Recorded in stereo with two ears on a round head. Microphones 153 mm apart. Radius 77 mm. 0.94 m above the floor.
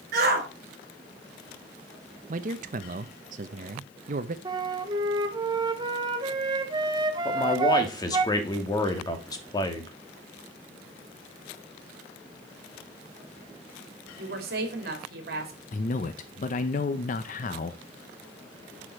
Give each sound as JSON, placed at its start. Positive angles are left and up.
{"t": 0.1, "sound": "a shout", "side_deg": -55, "distance_m": 3.5}
{"t": 2.3, "sound": "a man speaking", "side_deg": -45, "distance_m": 0.6}
{"t": 4.5, "sound": "a flute", "side_deg": -25, "distance_m": 0.9}
{"t": 7.2, "sound": "a man speaking", "side_deg": 25, "distance_m": 1.5}
{"t": 14.2, "sound": "a woman speaking", "side_deg": -60, "distance_m": 2.5}
{"t": 15.7, "sound": "a man speaking", "side_deg": 45, "distance_m": 0.6}